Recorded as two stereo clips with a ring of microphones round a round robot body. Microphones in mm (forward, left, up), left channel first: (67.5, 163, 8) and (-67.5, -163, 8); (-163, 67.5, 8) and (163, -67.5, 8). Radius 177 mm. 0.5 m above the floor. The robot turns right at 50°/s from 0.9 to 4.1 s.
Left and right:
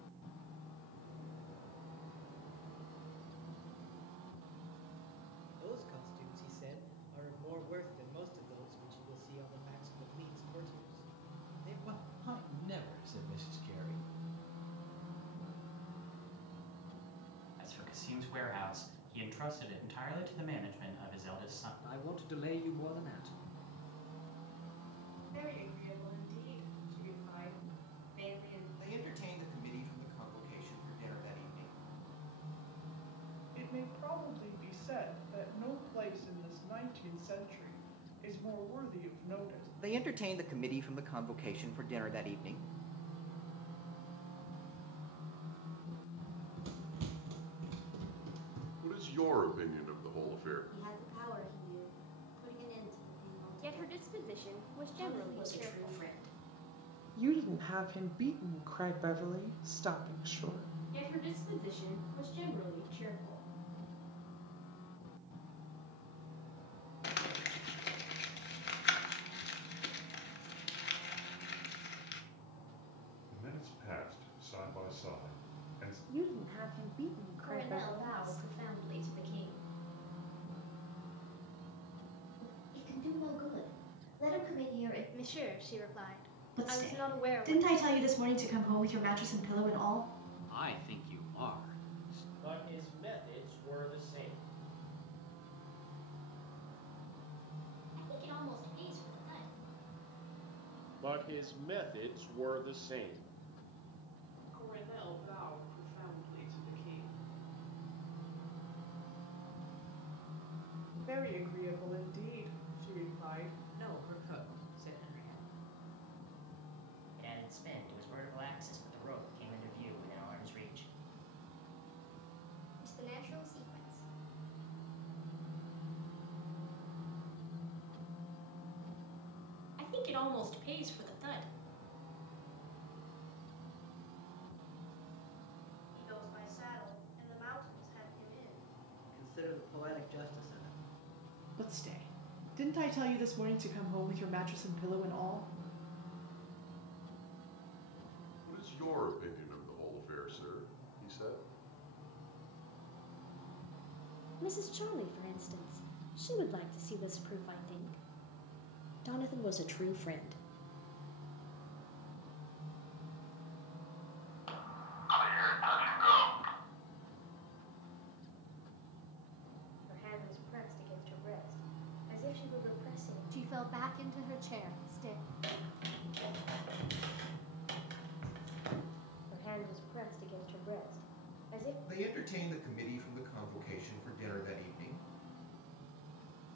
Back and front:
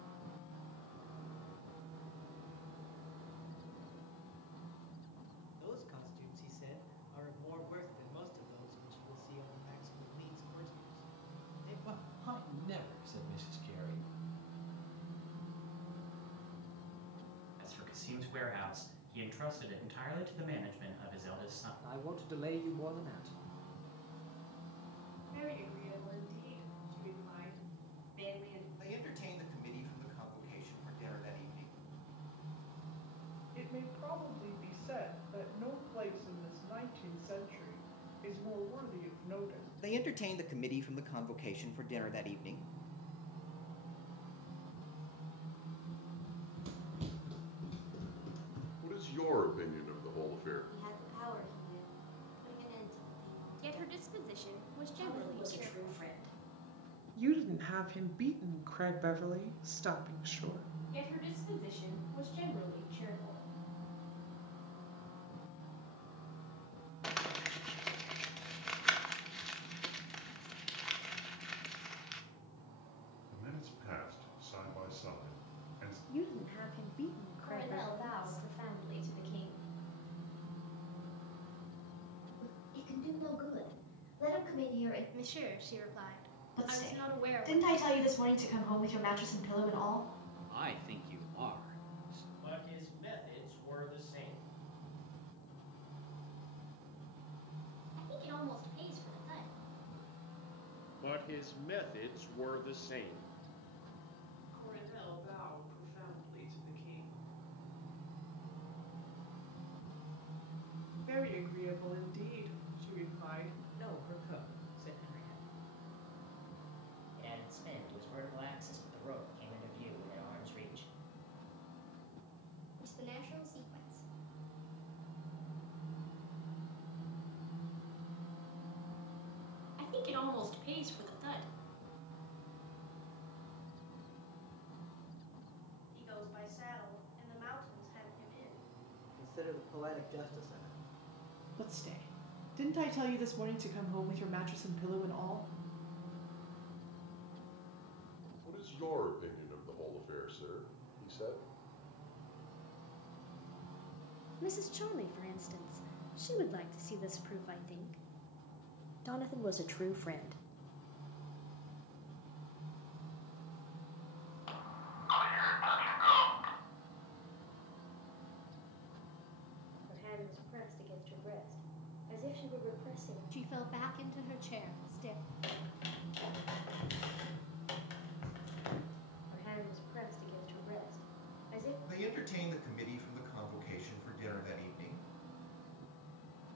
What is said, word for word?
Those costumes, he said, are more worth than most of those which you will see on the backs of elite sportsmen. They... Well, I never, said Missus Carey. As for Cassim's warehouse, he entrusted it entirely to the management of his eldest son. I won't delay you more than that. Very agreeable indeed, she replied, mainly in... They entertained the committee from the congregation for dinner that evening. It may probably be said that no place in this nineteenth century is more worthy of notice. They entertained the committee from the convocation for dinner that evening. What is your opinion of the whole affair? He had the power, he knew, putting an end to the thing altogether. Yet her disposition was generally was cheerful. A true friend. You didn't have him beaten, cried Beverly, stopping short. Yet her disposition was generally cheerful. The minutes passed side by side, and you didn't have him beaten, cried Beverly. Coronel bowed profoundly to the king. It can do no good. Let him come in here and... Monsieur, she replied. But I stay. was not aware... Didn't I tell you this morning to come home with your mattress and pillow and all? I think you are. But his methods were the same. I think it almost pays for the cut. But his methods were the same. Coronel bowed profoundly to the king. Very agreeable indeed, she replied. No, her coat, said Henriette. It added spin to his vertical axis that the rope came into view within arm's reach. It's the natural sequence. I think it almost pays for the thud. He goes by saddle, and the mountains hem him in. Consider the poetic justice of it. But stay. Didn't I tell you this morning to come home with your mattress and pillow and all? What is your opinion of the whole affair, sir? He said. Missus Charlie, for instance. She would like to see this proof, I think. Jonathan was a true friend. Clear, touch and go. Her hand was pressed against her breast, as if she were repressing it. She fell back into her chair, stiff. Her hand was pressed against her breast, as if... They entertained the committee from the convocation for dinner that evening.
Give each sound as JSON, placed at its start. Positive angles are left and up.
{"t": 5.6, "sound": "a man speaking", "azimuth_deg": -175, "distance_m": 1.5}
{"t": 11.8, "sound": "a man speaking", "azimuth_deg": -45, "distance_m": 2.0}
{"t": 17.6, "sound": "a man speaking", "azimuth_deg": -80, "distance_m": 3.5}
{"t": 21.8, "sound": "a man speaking", "azimuth_deg": 50, "distance_m": 0.7}
{"t": 25.3, "sound": "a woman speaking", "azimuth_deg": -65, "distance_m": 4.0}
{"t": 28.8, "sound": "a man speaking", "azimuth_deg": 140, "distance_m": 3.0}
{"t": 33.5, "sound": "a woman speaking", "azimuth_deg": -105, "distance_m": 2.5}
{"t": 39.8, "sound": "a man speaking", "azimuth_deg": 170, "distance_m": 0.6}
{"t": 46.3, "sound": "running footsteps", "azimuth_deg": -50, "distance_m": 0.8}
{"t": 48.8, "sound": "a man speaking", "azimuth_deg": -145, "distance_m": 1.2}
{"t": 50.7, "sound": "a woman speaking", "azimuth_deg": 120, "distance_m": 2.5}
{"t": 53.6, "sound": "a woman speaking", "azimuth_deg": -30, "distance_m": 0.8}
{"t": 55.0, "sound": "a woman speaking", "azimuth_deg": -65, "distance_m": 4.0}
{"t": 57.2, "sound": "a woman speaking", "azimuth_deg": -45, "distance_m": 0.9}
{"t": 60.9, "sound": "a woman speaking", "azimuth_deg": 130, "distance_m": 3.5}
{"t": 67.0, "sound": "crumpling", "azimuth_deg": 70, "distance_m": 0.8}
{"t": 73.3, "sound": "a man speaking", "azimuth_deg": -25, "distance_m": 1.8}
{"t": 76.1, "sound": "a woman speaking", "azimuth_deg": 180, "distance_m": 0.7}
{"t": 77.4, "sound": "a woman speaking", "azimuth_deg": 175, "distance_m": 3.0}
{"t": 82.4, "sound": "a woman speaking", "azimuth_deg": 130, "distance_m": 3.0}
{"t": 85.1, "sound": "a woman speaking", "azimuth_deg": -20, "distance_m": 1.3}
{"t": 86.6, "sound": "a woman speaking", "azimuth_deg": 180, "distance_m": 4.0}
{"t": 90.5, "sound": "a man speaking", "azimuth_deg": 35, "distance_m": 0.9}
{"t": 92.4, "sound": "a man speaking", "azimuth_deg": 175, "distance_m": 2.5}
{"t": 98.0, "sound": "a woman speaking", "azimuth_deg": -75, "distance_m": 2.0}
{"t": 101.0, "sound": "a man speaking", "azimuth_deg": -175, "distance_m": 0.8}
{"t": 104.5, "sound": "a woman speaking", "azimuth_deg": 170, "distance_m": 5.0}
{"t": 111.1, "sound": "a woman speaking", "azimuth_deg": -35, "distance_m": 1.6}
{"t": 113.8, "sound": "a woman speaking", "azimuth_deg": -145, "distance_m": 1.9}
{"t": 117.2, "sound": "a man speaking", "azimuth_deg": -95, "distance_m": 2.5}
{"t": 122.8, "sound": "a woman speaking", "azimuth_deg": -25, "distance_m": 3.5}
{"t": 129.8, "sound": "a woman speaking", "azimuth_deg": -70, "distance_m": 2.0}
{"t": 135.9, "sound": "a woman speaking", "azimuth_deg": 150, "distance_m": 4.5}
{"t": 139.0, "sound": "a man speaking", "azimuth_deg": 50, "distance_m": 1.5}
{"t": 141.6, "sound": "a woman speaking", "azimuth_deg": -70, "distance_m": 0.9}
{"t": 148.4, "sound": "a man speaking", "azimuth_deg": 85, "distance_m": 1.4}
{"t": 154.4, "sound": "a woman speaking", "azimuth_deg": 125, "distance_m": 0.7}
{"t": 159.1, "sound": "a woman speaking", "azimuth_deg": 85, "distance_m": 0.7}
{"t": 164.5, "sound": "a man speaking", "azimuth_deg": 145, "distance_m": 4.5}
{"t": 169.9, "sound": "a woman speaking", "azimuth_deg": -95, "distance_m": 2.5}
{"t": 173.3, "sound": "a woman speaking", "azimuth_deg": -175, "distance_m": 0.9}
{"t": 175.2, "sound": "a squeak", "azimuth_deg": -175, "distance_m": 1.5}
{"t": 179.3, "sound": "a woman speaking", "azimuth_deg": 145, "distance_m": 1.9}
{"t": 181.8, "sound": "a man speaking", "azimuth_deg": 120, "distance_m": 3.0}